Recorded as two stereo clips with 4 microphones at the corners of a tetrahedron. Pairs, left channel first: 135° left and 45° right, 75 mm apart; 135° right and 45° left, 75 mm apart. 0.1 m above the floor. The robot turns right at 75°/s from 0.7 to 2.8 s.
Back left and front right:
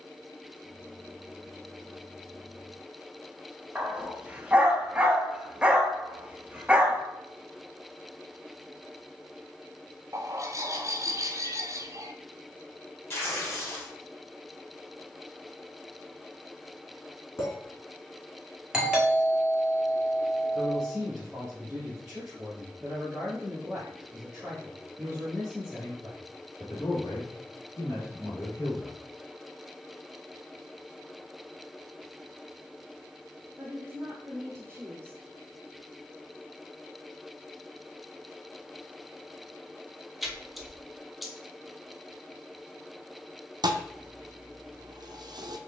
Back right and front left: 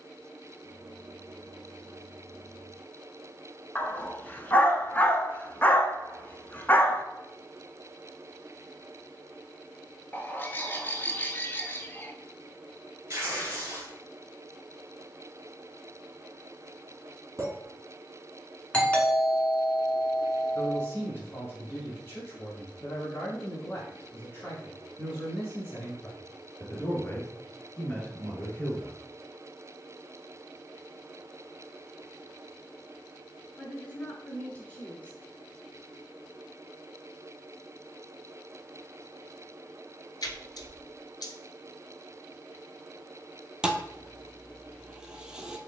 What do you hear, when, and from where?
3.8 s a dog barking: 95° right, 0.5 m
10.1 s a bird: 75° right, 0.6 m
13.1 s tearing paper: 90° left, 2.5 m
17.4 s a clink: 90° left, 2.5 m
18.7 s a doorbell: 100° right, 1.6 m
20.6 s a man speaking: 125° right, 1.9 m
26.6 s a man speaking: 165° left, 1.9 m
33.6 s a woman speaking: 75° right, 1.5 m
40.2 s a splash: 135° right, 0.7 m
43.6 s a thud: 35° right, 0.5 m